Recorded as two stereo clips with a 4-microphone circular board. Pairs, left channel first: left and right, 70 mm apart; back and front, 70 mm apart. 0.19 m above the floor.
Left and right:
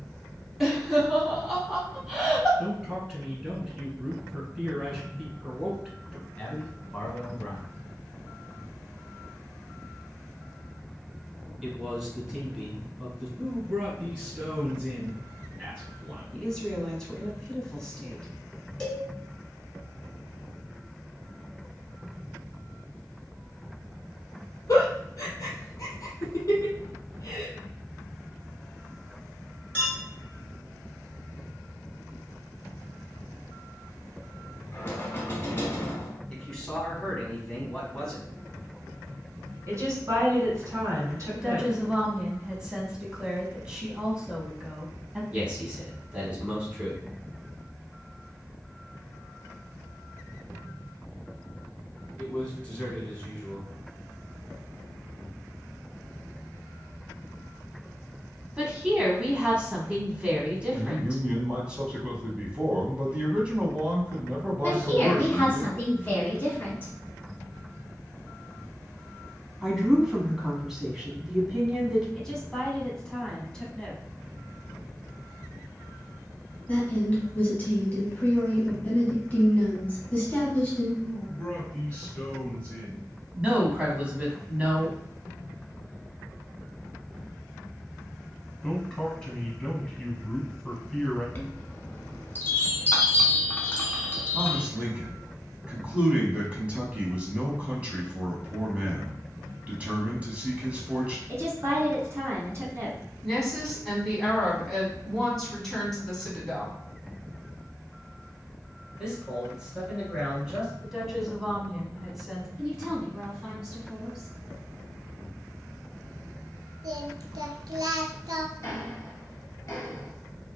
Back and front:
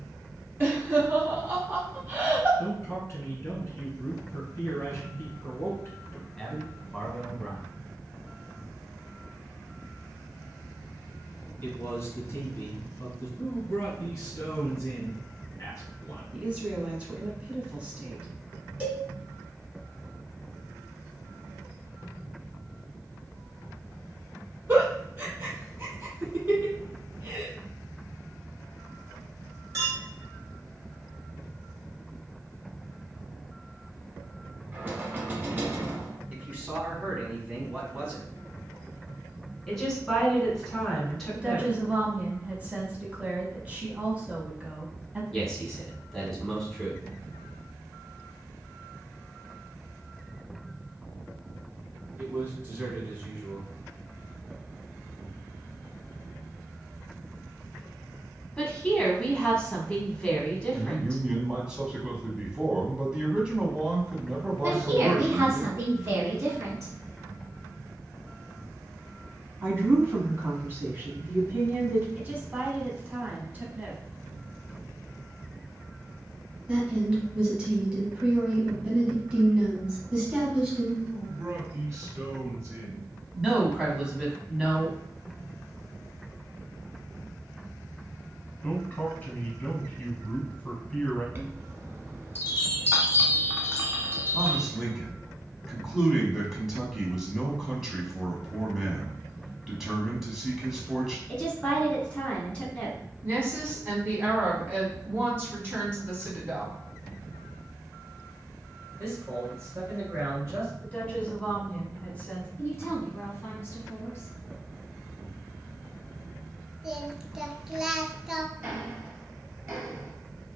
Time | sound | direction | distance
0.6 | laughter | 10° right | 1.5 m
2.6 | a man speaking | 165° right | 1.9 m
6.4 | a man speaking | 115° left | 1.2 m
11.6 | a man speaking | 165° right | 1.3 m
13.4 | a man speaking | 155° right | 1.6 m
16.3 | a woman speaking | 30° left | 1.1 m
18.8 | a cowbell | 30° left | 1.3 m
24.7 | a giggle | 55° left | 1.3 m
29.7 | a clink | 30° left | 1.9 m
34.7 | knocking | 50° left | 1.0 m
36.3 | a man speaking | 25° left | 1.5 m
39.7 | a woman speaking | 100° right | 1.7 m
41.3 | a woman speaking | 35° right | 1.0 m
45.3 | a man speaking | 115° right | 1.2 m
52.2 | a man speaking | 30° left | 1.5 m
58.6 | a woman speaking | 130° right | 1.0 m
60.7 | a man speaking | 55° right | 1.0 m
64.6 | a woman speaking | 35° left | 1.8 m
69.6 | a woman speaking | 15° right | 1.2 m
72.2 | a woman speaking | 25° left | 1.0 m
76.7 | a woman speaking | 55° left | 1.3 m
81.0 | a man speaking | 25° left | 1.8 m
83.3 | a man speaking | 60° right | 1.0 m
88.6 | a man speaking | 160° left | 1.1 m
91.3 | a chime | 40° left | 0.9 m
94.3 | a man speaking | 80° right | 1.1 m
101.3 | a woman speaking | 115° right | 1.6 m
103.2 | a woman speaking | 10° left | 1.6 m
109.0 | a man speaking | 15° right | 1.7 m
110.8 | a woman speaking | 170° right | 1.0 m
112.6 | a woman speaking | 155° right | 1.8 m
116.8 | singing | 80° right | 0.6 m
118.6 | ticking | 50° left | 1.2 m